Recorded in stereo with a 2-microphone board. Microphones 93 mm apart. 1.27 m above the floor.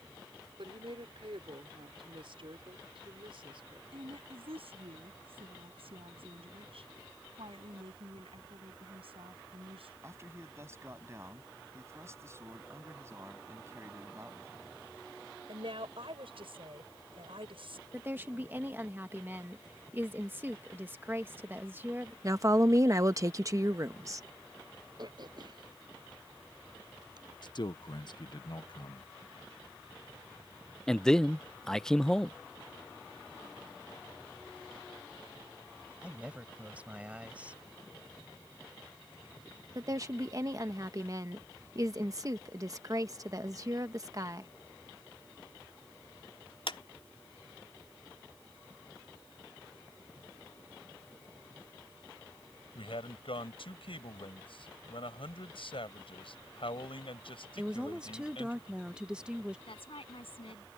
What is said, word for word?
But in order Playable have to Mister But to Missus But. And is this you? said Alexei Alexandrovich, quietly making an effort over himself and his... After he had thus got down, he thrust the sword under his arm and carried it about with him. And now I wish to say that I dis- That there should be any unhappy men is in sooth a disgrace to the azure. Now follow me and I will take you to your rooms. Still, Kerensky did not come. And then I came home. I never close my eyes. That there should be any unhappy men is in sooth a disgrace to the azure of the sky. We hadn't gone two cable lengths when a hundred savages, howling and gesticulating... It was almost too dark now to distinguish... That's right, my Smid.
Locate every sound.
0.6 s a woman speaking: 75° right (ahead or behind)
3.9 s a woman speaking: 85° right
10.0 s a man speaking: 30° right (ahead or behind)
15.5 s a woman speaking: 80° right
17.9 s a woman speaking: 25° right (ahead or behind)
22.2 s a woman speaking: 35° right (ahead or behind)
25.0 s throat clearing: 50° right (ahead or behind)
27.4 s a man speaking: 55° left (ahead or behind)
30.9 s a man speaking: 5° left (ahead or behind)
36.0 s a man speaking: 15° right (ahead or behind)
39.8 s a woman speaking: 40° right (ahead or behind)
46.7 s a clap: 75° left (ahead or behind)
52.8 s a man speaking: 75° left (ahead or behind)
57.6 s a woman speaking: 10° right (ahead or behind)
59.7 s a woman speaking: 80° left